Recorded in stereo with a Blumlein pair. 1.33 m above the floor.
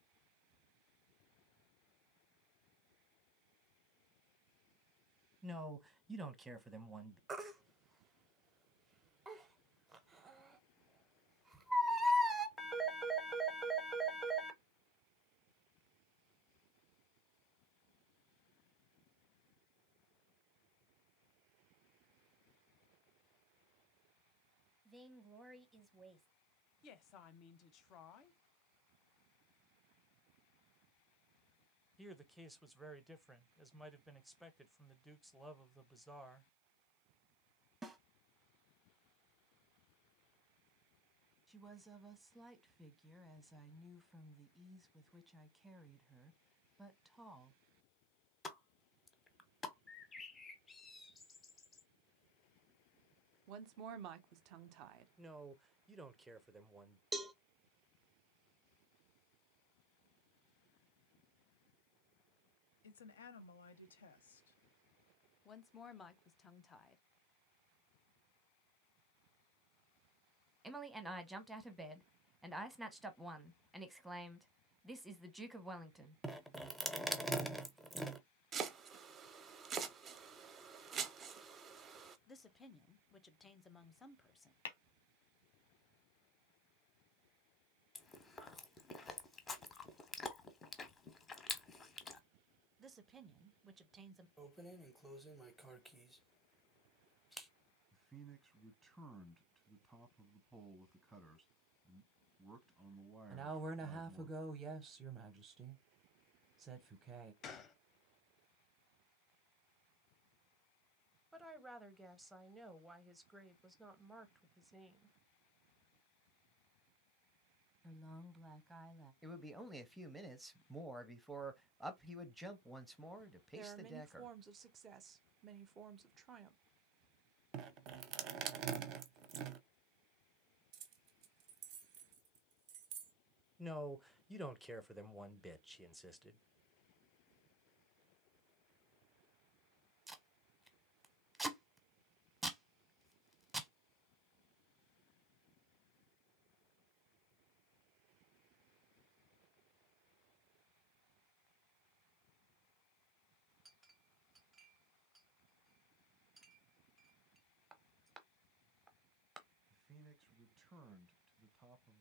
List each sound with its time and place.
5.4 s a man speaking: 10° right, 0.7 m
7.3 s a baby crying: 15° right, 0.6 m
12.6 s a phone ringing: straight ahead, 0.7 m
24.9 s a woman speaking: 5° right, 0.7 m
26.8 s a woman speaking: 35° left, 0.5 m
32.0 s a man speaking: straight ahead, 0.6 m
37.8 s a snare drum: 10° right, 0.7 m
41.5 s a woman speaking: 5° right, 0.7 m
48.4 s a pop: 20° left, 0.6 m
49.9 s a bird: 20° left, 0.6 m
53.5 s a woman speaking: 40° right, 0.6 m
55.2 s a man speaking: 10° right, 0.5 m
57.1 s a cowbell: 5° right, 0.5 m
62.8 s a woman speaking: 65° left, 0.6 m
65.5 s a woman speaking: 20° left, 0.6 m
70.6 s a woman speaking: 5° right, 0.7 m
76.2 s dripping: straight ahead, 0.5 m
78.5 s chopping: 25° right, 0.5 m
82.3 s a woman speaking: 15° left, 0.5 m
84.7 s tapping: 60° left, 0.6 m
88.0 s chewing: 20° left, 0.6 m
92.8 s a woman speaking: 20° right, 0.6 m
94.4 s keys jangling: straight ahead, 0.6 m
97.9 s a man speaking: 5° right, 0.7 m
103.3 s a woman speaking: 20° right, 0.6 m
107.4 s a gunshot: 30° left, 0.5 m
111.3 s a woman speaking: 5° right, 0.6 m
117.8 s a woman speaking: 5° right, 0.7 m
119.2 s a man speaking: straight ahead, 0.7 m
123.5 s a woman speaking: 25° right, 0.6 m
127.5 s dripping: 35° right, 0.5 m
130.7 s keys jangling: 40° right, 0.5 m
133.6 s a man speaking: straight ahead, 0.6 m
140.1 s tape being pulled: 5° right, 0.7 m
153.7 s a clink: 10° right, 0.7 m
159.7 s a man speaking: 15° right, 0.7 m